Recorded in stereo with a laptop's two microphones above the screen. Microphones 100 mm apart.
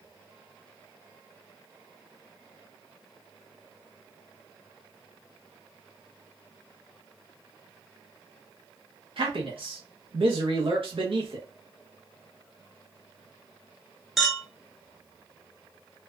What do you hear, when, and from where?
9.2 s a man speaking: 65° right (ahead or behind), 0.6 m
14.2 s a clink: centre (ahead or behind), 0.8 m